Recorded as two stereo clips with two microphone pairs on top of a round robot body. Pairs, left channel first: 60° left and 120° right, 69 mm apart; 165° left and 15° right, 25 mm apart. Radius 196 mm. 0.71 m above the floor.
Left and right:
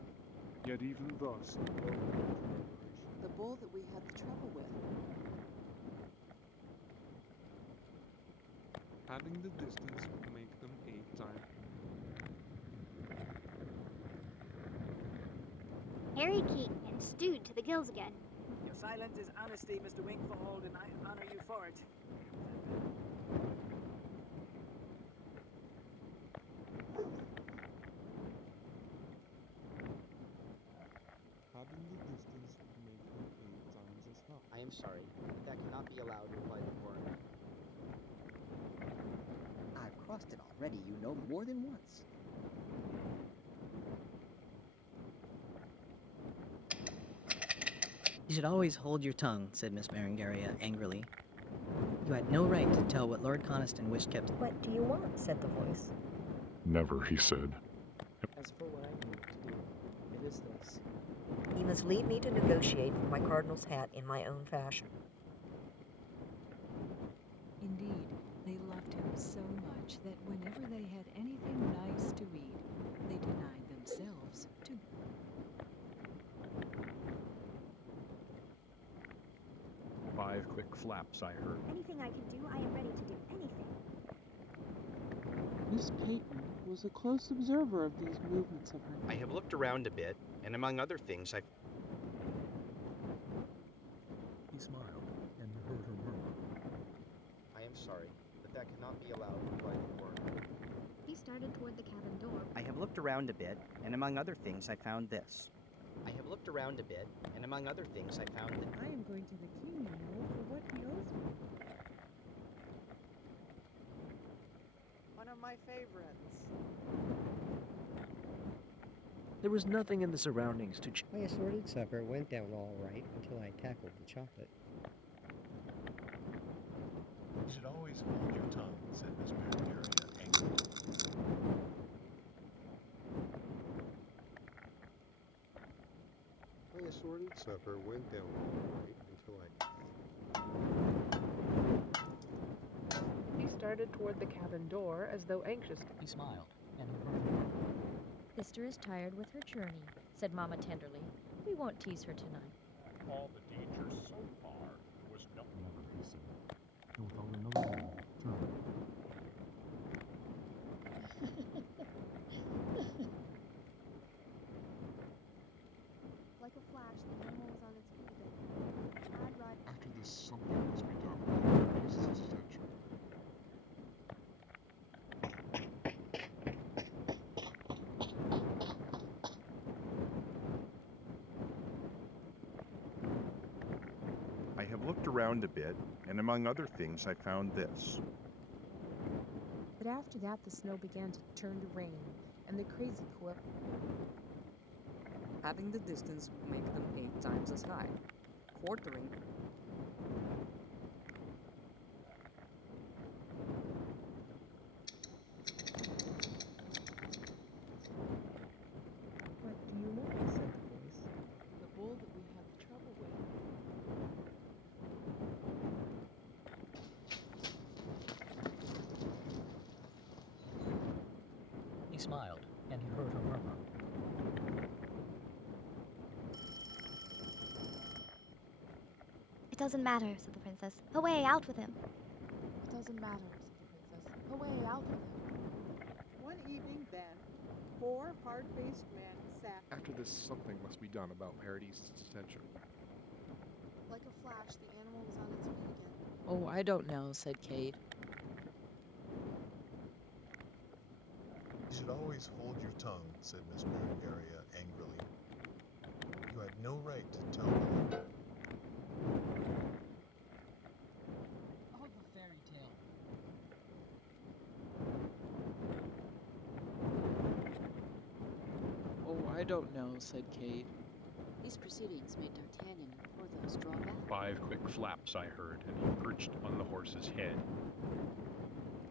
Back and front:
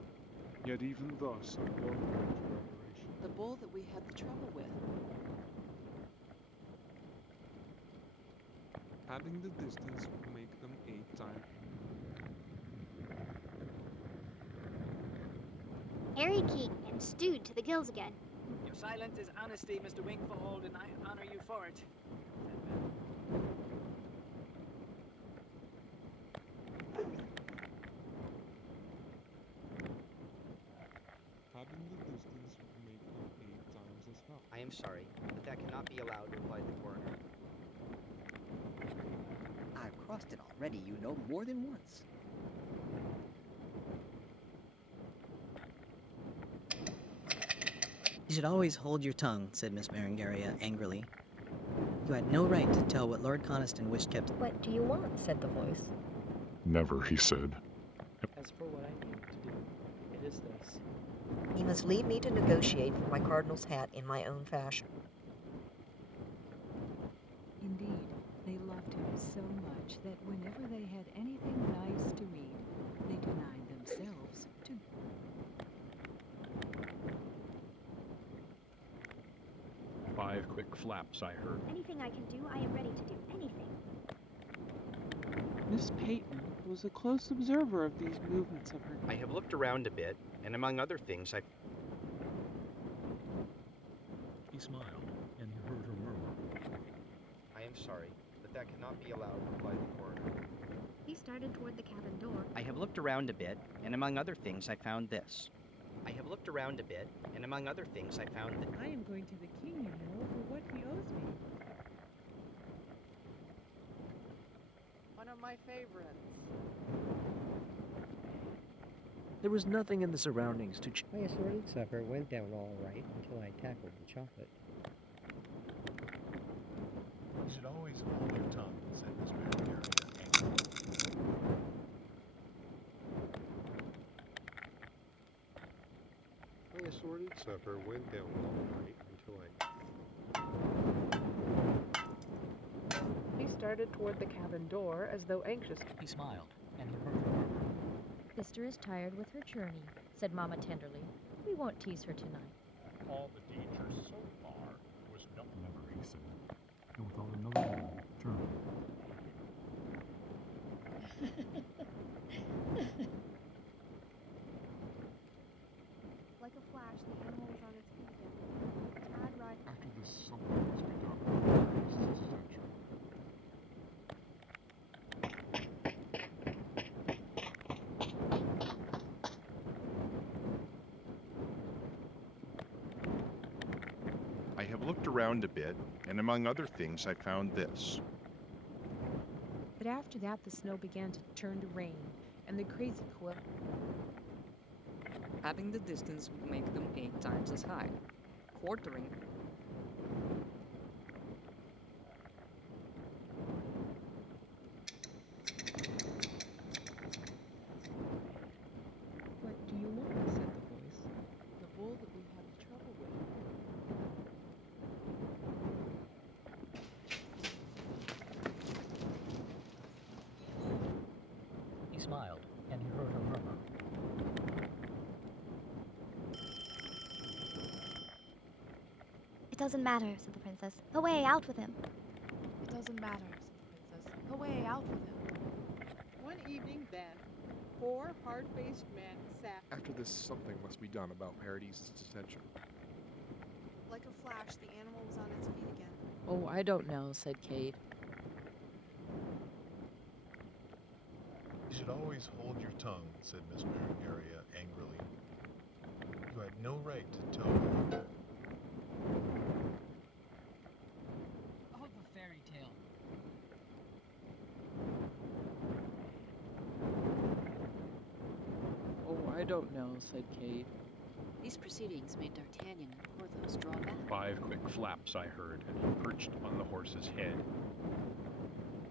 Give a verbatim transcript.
Yet even thus I welcome your collaboration. The bull that we had the trouble with. Adding the distance would make them eight times. Harry King and stewed to the gills again. Your silence is honesty, Mister Wingfold, and I honor you for it. Adding the distance would make them eight times as high. I am sorry, but that cannot be allowed, replied the coroner. I've crossed it already, you know, more than once. You should always hold your tongue, said Miss Berengaria angrily. You had no right to tell what Lord Coniston wished kept. What do you want? Said the voice. Never, he said. As for what I need to do, it is this. He must leave me to negotiate for my cardinal's hat in my own fashion. Indeed, they loved him so much that whenever they had anything nice to read, they denied themselves to. Five quick flaps, I heard. Anything I can do, I am ready to do. Anything. Miss Peyton was a close observer of these movements of her. I have looked around a bit, and among other things, I... He smiled, and he heard her murmur. I am sorry, but that cannot be allowed, replied the coroner. He started toward the cabin door. I have looked around a bit, and among other things, I found this. I have looked around a bit, and among other things, I found that... I am going to the king, you know, for what he owes me. One of my favorites. There was nothing in the surroundings to... Ch my assorted supper went down all right until I tackled the chocolate. You should always hold your tongue, said Miss Berengaria angrily. My assorted supper went down all right until I... He started toward the cabin door as though anxious. He smiled, and he heard her murmur. Sister is tired with her journey, said Mama tenderly. We won't tease her tonight. All the danger so far was no... Never, he said, and without another word, turned. Like a flash, the animal was on its feet again. Tad right. After this, something must be done. This is essential. I have looked around a bit, and among other things, I found this. But after that, the snow began to turn to rain, and the crazy quill. Adding the distance would make them eight times as high. Quartering. What do you want? Said the voice. The bull that we had the trouble with. He smiled, and he heard her murmur. It doesn't matter, said the princess. Away, out with him. It doesn't matter, said the princess. Away, out with him. One evening then, four hard-faced men sat... After this, something must be done about Paradise's detention. Like a flash, the animal was on its feet again. Oh, I don't know, said Kate. You should always hold your tongue, said Miss Berengaria angrily. You had no right to tell me. Oh, the fairy tale. Oh, I don't know, said Kate. These proceedings made D'Artagnan and Porthos draw back. Five quick flaps I heard, and he perched on the horse's head.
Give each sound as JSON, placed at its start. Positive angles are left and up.
{"t": 0.6, "sound": "a man speaking", "azimuth_deg": 125}
{"t": 3.2, "sound": "a woman speaking", "azimuth_deg": -85}
{"t": 9.1, "sound": "a man speaking", "azimuth_deg": 100}
{"t": 11.5, "sound": "snoring", "azimuth_deg": -50}
{"t": 16.2, "sound": "a woman speaking", "azimuth_deg": 125}
{"t": 18.6, "sound": "a man speaking", "azimuth_deg": -70}
{"t": 26.9, "sound": "a whoosh", "azimuth_deg": -90}
{"t": 31.5, "sound": "a man speaking", "azimuth_deg": -80}
{"t": 34.5, "sound": "a man speaking", "azimuth_deg": -110}
{"t": 39.8, "sound": "a man speaking", "azimuth_deg": 85}
{"t": 46.7, "sound": "scissors", "azimuth_deg": -50}
{"t": 48.3, "sound": "a man speaking", "azimuth_deg": -55}
{"t": 54.4, "sound": "a woman speaking", "azimuth_deg": -175}
{"t": 56.6, "sound": "a man speaking", "azimuth_deg": 175}
{"t": 58.4, "sound": "a man speaking", "azimuth_deg": 35}
{"t": 61.6, "sound": "a woman speaking", "azimuth_deg": 125}
{"t": 67.6, "sound": "a woman speaking", "azimuth_deg": 150}
{"t": 73.8, "sound": "a whoosh", "azimuth_deg": -115}
{"t": 80.2, "sound": "a man speaking", "azimuth_deg": 30}
{"t": 81.7, "sound": "a woman speaking", "azimuth_deg": -175}
{"t": 85.7, "sound": "a woman speaking", "azimuth_deg": -120}
{"t": 89.1, "sound": "a man speaking", "azimuth_deg": 140}
{"t": 94.5, "sound": "a man speaking", "azimuth_deg": -75}
{"t": 97.5, "sound": "a man speaking", "azimuth_deg": 40}
{"t": 101.1, "sound": "a woman speaking", "azimuth_deg": 40}
{"t": 102.5, "sound": "a man speaking", "azimuth_deg": -170}
{"t": 106.0, "sound": "a man speaking", "azimuth_deg": 50}
{"t": 108.8, "sound": "a woman speaking", "azimuth_deg": -80}
{"t": 115.2, "sound": "a woman speaking", "azimuth_deg": 5}
{"t": 119.4, "sound": "a man speaking", "azimuth_deg": -45}
{"t": 121.1, "sound": "a man speaking", "azimuth_deg": -35}
{"t": 127.5, "sound": "a man speaking", "azimuth_deg": -10}
{"t": 129.5, "sound": "a crack", "azimuth_deg": -100}
{"t": 136.7, "sound": "a man speaking", "azimuth_deg": 30}
{"t": 139.6, "sound": "tapping", "azimuth_deg": 50}
{"t": 143.4, "sound": "a woman speaking", "azimuth_deg": 170}
{"t": 146.0, "sound": "a man speaking", "azimuth_deg": 70}
{"t": 148.4, "sound": "a woman speaking", "azimuth_deg": 145}
{"t": 153.1, "sound": "a man speaking", "azimuth_deg": 0}
{"t": 155.5, "sound": "a man speaking", "azimuth_deg": -120}
{"t": 157.6, "sound": "a pop", "azimuth_deg": -150}
{"t": 161.0, "sound": "a giggle", "azimuth_deg": -105}
{"t": 166.4, "sound": "a woman speaking", "azimuth_deg": 35}
{"t": 169.7, "sound": "a man speaking", "azimuth_deg": -30}
{"t": 175.2, "sound": "running footsteps", "azimuth_deg": 105}
{"t": 184.6, "sound": "a man speaking", "azimuth_deg": -105}
{"t": 189.8, "sound": "a woman speaking", "azimuth_deg": -145}
{"t": 195.4, "sound": "a man speaking", "azimuth_deg": -80}
{"t": 204.9, "sound": "scissors", "azimuth_deg": 60}
{"t": 209.4, "sound": "a woman speaking", "azimuth_deg": -70}
{"t": 211.6, "sound": "a woman speaking", "azimuth_deg": -45}
{"t": 216.8, "sound": "running footsteps", "azimuth_deg": 70}
{"t": 221.9, "sound": "a man speaking", "azimuth_deg": -30}
{"t": 226.3, "sound": "a phone ringing", "azimuth_deg": -85}
{"t": 229.5, "sound": "a woman speaking", "azimuth_deg": -45}
{"t": 232.6, "sound": "a woman speaking", "azimuth_deg": -110}
{"t": 236.2, "sound": "a woman speaking", "azimuth_deg": -75}
{"t": 239.7, "sound": "a man speaking", "azimuth_deg": 165}
{"t": 243.9, "sound": "a woman speaking", "azimuth_deg": -110}
{"t": 246.3, "sound": "a woman speaking", "azimuth_deg": -35}
{"t": 251.7, "sound": "a man speaking", "azimuth_deg": 20}
{"t": 257.9, "sound": "a piano", "azimuth_deg": -50}
{"t": 261.7, "sound": "a man speaking", "azimuth_deg": -100}
{"t": 269.1, "sound": "a woman speaking", "azimuth_deg": -30}
{"t": 271.4, "sound": "a woman speaking", "azimuth_deg": 70}
{"t": 274.1, "sound": "a man speaking", "azimuth_deg": -45}